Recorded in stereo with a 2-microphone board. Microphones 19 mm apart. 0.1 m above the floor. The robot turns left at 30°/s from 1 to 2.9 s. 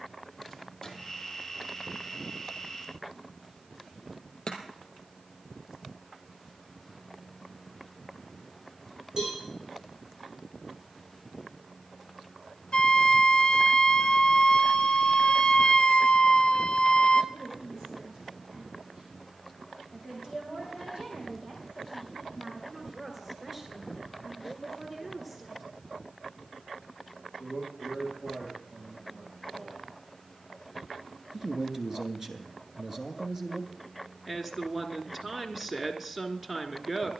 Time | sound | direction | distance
0.5 | a microwave | 5° left (ahead or behind) | 2.5 m
4.5 | chopping | 40° left (ahead or behind) | 2.5 m
9.2 | a cowbell | 30° right (ahead or behind) | 7.5 m
12.7 | a flute | 55° left (ahead or behind) | 0.8 m
17.3 | a woman speaking | 55° right (ahead or behind) | 3.5 m
19.9 | a woman speaking | 60° right (ahead or behind) | 5 m
22.7 | a woman speaking | 10° right (ahead or behind) | 1.6 m
27.4 | a man speaking | 60° right (ahead or behind) | 6.5 m
31.3 | a man speaking | 25° right (ahead or behind) | 1.3 m
34.3 | a woman speaking | 10° right (ahead or behind) | 1.1 m